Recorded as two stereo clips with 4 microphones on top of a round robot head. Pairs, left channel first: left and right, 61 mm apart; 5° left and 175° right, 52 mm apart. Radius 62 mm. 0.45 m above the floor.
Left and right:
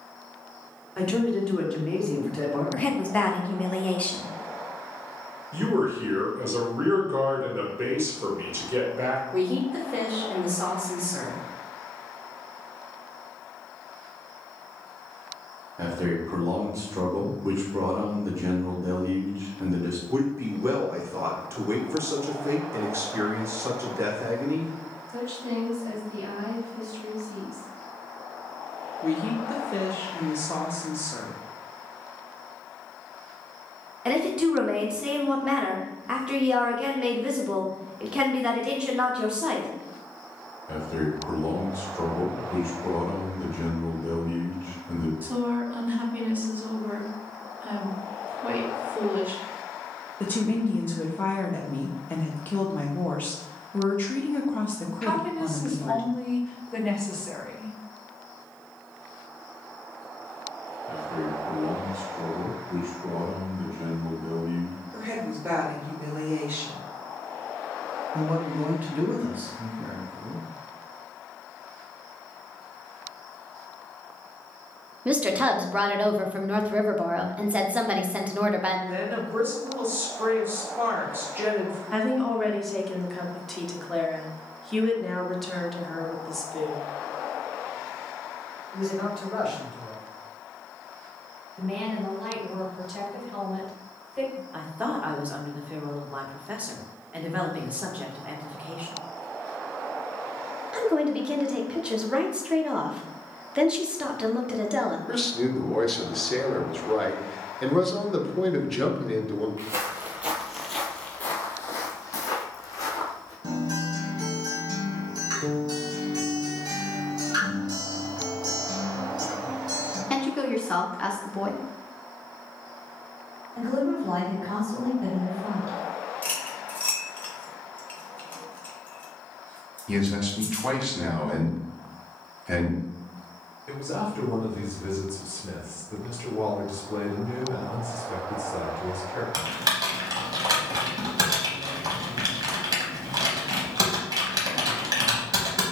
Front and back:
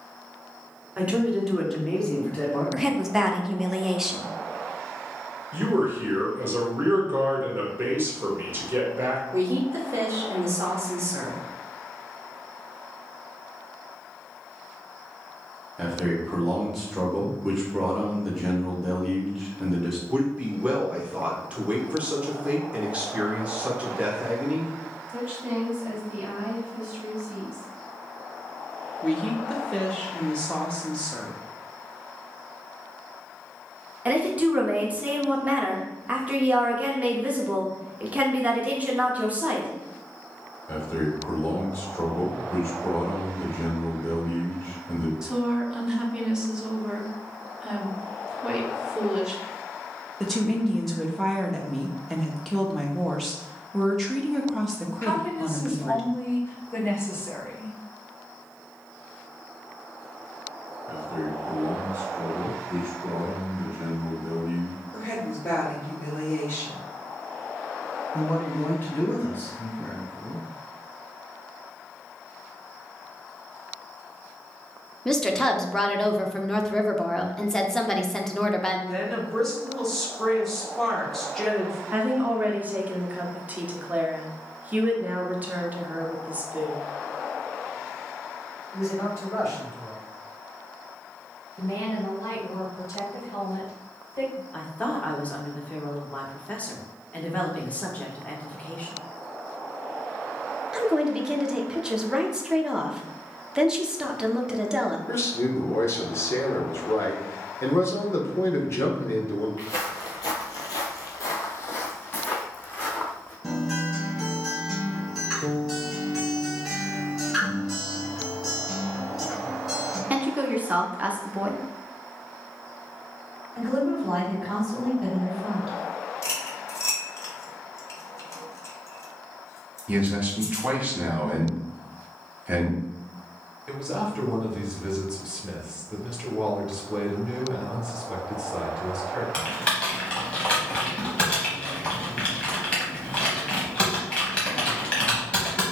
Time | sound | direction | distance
1.0 | a man speaking | 155° left | 1.4 m
2.7 | a woman speaking | 115° left | 0.9 m
5.5 | a man speaking | 130° right | 1.3 m
9.3 | a woman speaking | 150° right | 1.2 m
15.8 | a man speaking | 85° right | 1.5 m
20.1 | a man speaking | 115° right | 1.2 m
25.1 | a woman speaking | 110° right | 2 m
29.0 | a woman speaking | 70° left | 0.9 m
34.0 | a woman speaking | 150° right | 1.0 m
40.7 | a man speaking | 45° left | 2.5 m
45.2 | a woman speaking | 105° right | 1.1 m
50.2 | a woman speaking | 90° left | 0.7 m
55.0 | a woman speaking | 15° left | 1.8 m
60.9 | a man speaking | 120° right | 1.7 m
64.9 | a woman speaking | 25° right | 1.6 m
68.1 | a man speaking | 35° right | 1.8 m
75.0 | a woman speaking | 65° right | 0.7 m
78.9 | a woman speaking | 75° right | 1.5 m
81.9 | a woman speaking | 175° left | 1.1 m
88.7 | a man speaking | 15° left | 2.5 m
91.6 | a woman speaking | straight ahead | 2.5 m
94.5 | a woman speaking | 40° right | 1.2 m
100.7 | a woman speaking | 125° right | 0.7 m
105.1 | a man speaking | 5° left | 1.1 m
109.6 | footsteps | 45° right | 0.9 m
113.4 | a guitar | 85° right | 1.3 m
120.1 | a woman speaking | 155° left | 0.8 m
123.5 | a woman speaking | 95° right | 2.5 m
126.2 | cutlery clinking | 30° left | 1.2 m
129.9 | a man speaking | 155° right | 1.0 m
133.7 | a man speaking | 110° left | 1.5 m
139.3 | typing on a keyboard | 65° right | 0.9 m